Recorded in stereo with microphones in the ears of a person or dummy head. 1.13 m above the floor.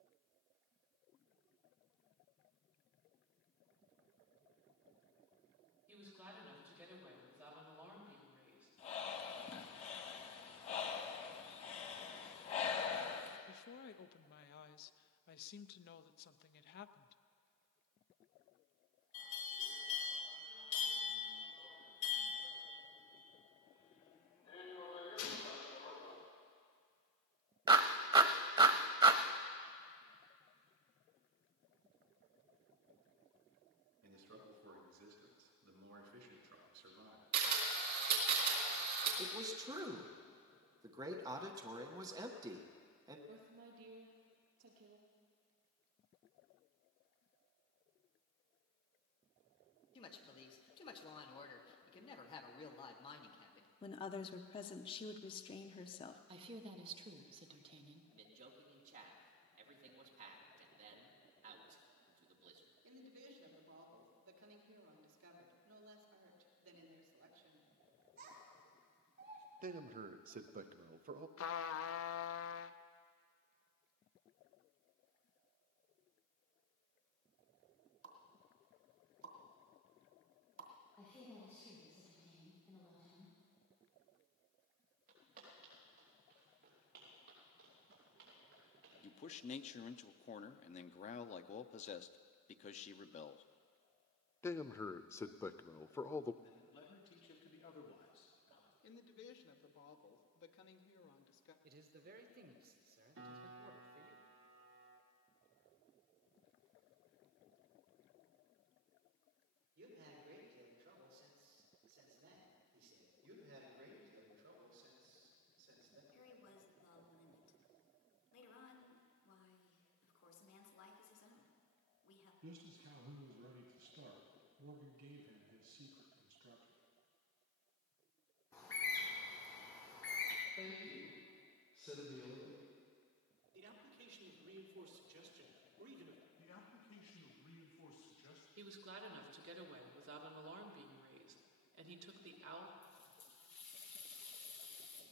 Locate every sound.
5.9 s a woman speaking: 15° right (ahead or behind), 4.5 m
8.8 s breathing: 25° left (ahead or behind), 1.4 m
13.5 s a woman speaking: 45° left (ahead or behind), 0.7 m
19.1 s a bell: 30° left (ahead or behind), 4.5 m
25.2 s a gunshot: 75° left (ahead or behind), 4 m
27.7 s a clap: 15° right (ahead or behind), 0.7 m
34.0 s a man speaking: 80° right, 4 m
37.3 s a camera shutter: 70° right (ahead or behind), 3 m
39.2 s a man speaking: 25° right (ahead or behind), 0.9 m
43.3 s a woman speaking: 70° right (ahead or behind), 3 m
50.0 s a woman speaking: 20° left (ahead or behind), 1.5 m
53.8 s a woman speaking: 35° left (ahead or behind), 0.7 m
56.3 s a woman speaking: 40° right (ahead or behind), 1.4 m
58.1 s a man speaking: 55° right (ahead or behind), 3 m
62.8 s a woman speaking: 80° right, 3 m
68.2 s a child speaking: 65° right (ahead or behind), 4.5 m
69.6 s a man speaking: 35° right (ahead or behind), 0.7 m
71.4 s a trumpet: 65° left (ahead or behind), 0.6 m
78.0 s a pop: 70° right (ahead or behind), 1.8 m
81.0 s a woman speaking: 5° left (ahead or behind), 6 m
85.1 s footsteps: 55° right (ahead or behind), 6 m; by 88.9 s 75° right (ahead or behind), 5.5 m
89.0 s a man speaking: 35° left (ahead or behind), 0.5 m
94.4 s a man speaking: 25° left (ahead or behind), 0.5 m
96.4 s a man speaking: 65° left (ahead or behind), 2 m
98.8 s a woman speaking: 55° left (ahead or behind), 1.6 m
101.6 s a man speaking: 40° right (ahead or behind), 0.7 m
103.2 s a piano: 60° right (ahead or behind), 1.1 m
109.8 s a man speaking: 70° right (ahead or behind), 5 m
113.2 s a man speaking: 75° right (ahead or behind), 6 m
116.1 s a woman speaking: 85° left, 3 m
122.4 s a man speaking: 55° right (ahead or behind), 1.2 m
128.5 s a bird: 10° left (ahead or behind), 3.5 m
130.6 s a woman speaking: centre (ahead or behind), 4.5 m
133.5 s a man speaking: 70° right (ahead or behind), 3.5 m
136.4 s a man speaking: 80° left, 2 m
138.6 s a woman speaking: 70° right (ahead or behind), 1.6 m
142.8 s a running tap: centre (ahead or behind), 2 m